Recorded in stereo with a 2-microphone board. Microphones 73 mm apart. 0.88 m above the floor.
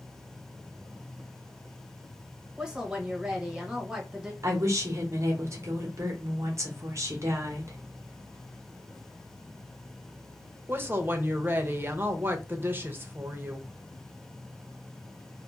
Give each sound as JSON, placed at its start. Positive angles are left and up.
{"t": 2.6, "sound": "a woman speaking", "side_deg": -10, "distance_m": 0.9}
{"t": 4.4, "sound": "a woman speaking", "side_deg": -40, "distance_m": 0.8}
{"t": 10.7, "sound": "a woman speaking", "side_deg": -30, "distance_m": 0.6}